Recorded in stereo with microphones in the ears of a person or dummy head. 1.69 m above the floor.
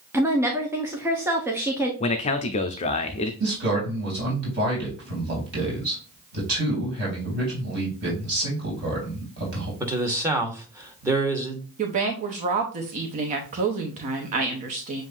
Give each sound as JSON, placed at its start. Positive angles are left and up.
{"t": 0.1, "sound": "a woman speaking", "side_deg": -10, "distance_m": 0.8}
{"t": 2.0, "sound": "a man speaking", "side_deg": 30, "distance_m": 0.6}
{"t": 3.4, "sound": "a man speaking", "side_deg": -50, "distance_m": 2.5}
{"t": 9.8, "sound": "a man speaking", "side_deg": -15, "distance_m": 1.1}
{"t": 11.8, "sound": "a woman speaking", "side_deg": -35, "distance_m": 0.7}